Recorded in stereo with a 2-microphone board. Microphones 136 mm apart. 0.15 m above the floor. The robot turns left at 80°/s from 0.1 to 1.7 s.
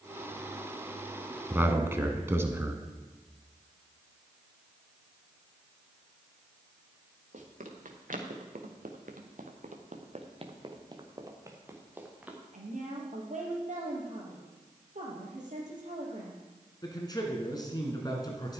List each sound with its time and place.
1.5 s a man speaking: 15° right (ahead or behind), 1.1 m; by 2.8 s 20° right (ahead or behind), 1.1 m
7.3 s running footsteps: 65° right (ahead or behind), 2.5 m; by 12.4 s 10° right (ahead or behind), 2.5 m
12.5 s a woman speaking: 70° right (ahead or behind), 4 m
16.8 s a man speaking: 30° left (ahead or behind), 2.0 m